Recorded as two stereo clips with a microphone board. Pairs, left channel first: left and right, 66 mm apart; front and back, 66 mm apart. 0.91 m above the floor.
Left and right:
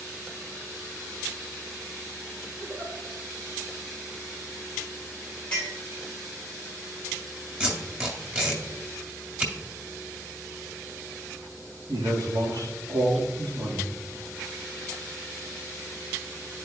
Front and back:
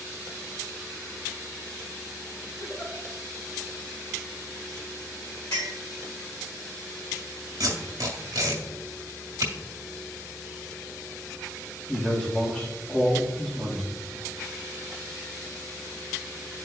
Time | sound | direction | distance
2.6 | a giggle | 45° right | 1.2 m
5.5 | a clink | 20° left | 3.5 m
7.6 | tape being pulled | 155° right | 1.7 m
11.9 | a man speaking | 80° right | 1.8 m